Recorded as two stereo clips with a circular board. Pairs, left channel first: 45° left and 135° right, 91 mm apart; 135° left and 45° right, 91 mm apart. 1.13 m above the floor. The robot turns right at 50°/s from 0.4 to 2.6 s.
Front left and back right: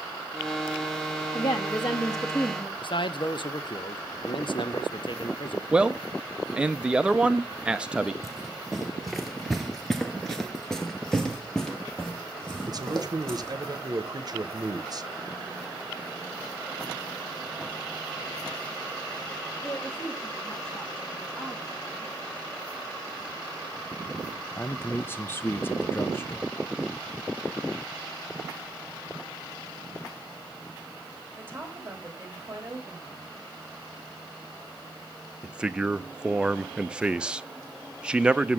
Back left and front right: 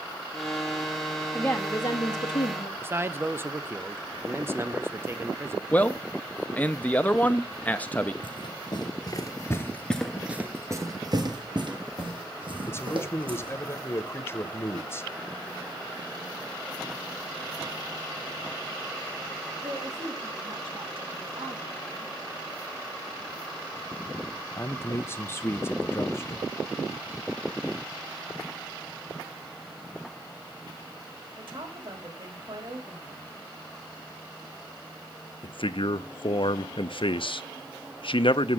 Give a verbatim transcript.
Again, resemblance between them. Besides those who were killed, immense numbers were taken prisoner. Well, and the other one? Asked Tubby. Its Richmond was evidently a creature of moods. I'm to meet some Swedes at the drugstore. Figure, form, and face. She never diminished.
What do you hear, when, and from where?
1.3 s a woman speaking: 50° left, 1.3 m; by 2.7 s 115° left, 1.3 m
2.8 s a man speaking: 20° left, 0.6 m
5.7 s a man speaking: 165° left, 0.6 m
8.2 s running footsteps: 140° left, 2 m; by 13.6 s 40° right, 4 m
12.7 s a man speaking: 170° right, 0.9 m
19.6 s a woman speaking: 30° right, 2.5 m
24.6 s a man speaking: 90° left, 0.6 m
31.4 s a woman speaking: 70° right, 3 m
35.4 s a man speaking: 145° left, 0.5 m